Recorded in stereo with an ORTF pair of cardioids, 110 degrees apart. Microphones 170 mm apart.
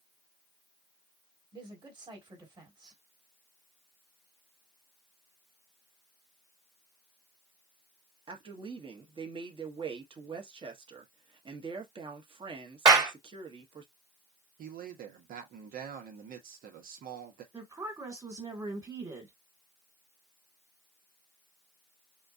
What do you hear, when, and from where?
1.5 s a man speaking: 25° right, 1.9 m
8.3 s a woman speaking: 30° right, 1.2 m
12.8 s a clap: 25° right, 1.8 m
14.6 s a man speaking: 60° right, 1.2 m
17.5 s a woman speaking: 20° right, 2 m